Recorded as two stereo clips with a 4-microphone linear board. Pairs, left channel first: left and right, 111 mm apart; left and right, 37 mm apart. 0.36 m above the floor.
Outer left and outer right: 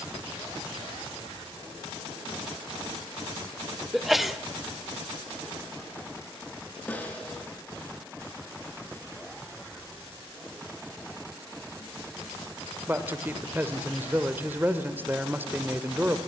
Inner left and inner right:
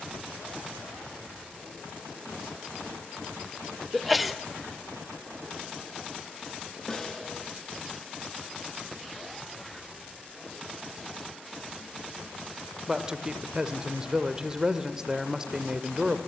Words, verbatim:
But to keep the peasant in his village, his residence there must be made endurable.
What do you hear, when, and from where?
3.9 s a sneeze: centre (ahead or behind), 1.0 m
6.9 s a snare drum: 15° left (ahead or behind), 4.5 m
12.9 s a man speaking: 20° right (ahead or behind), 1.5 m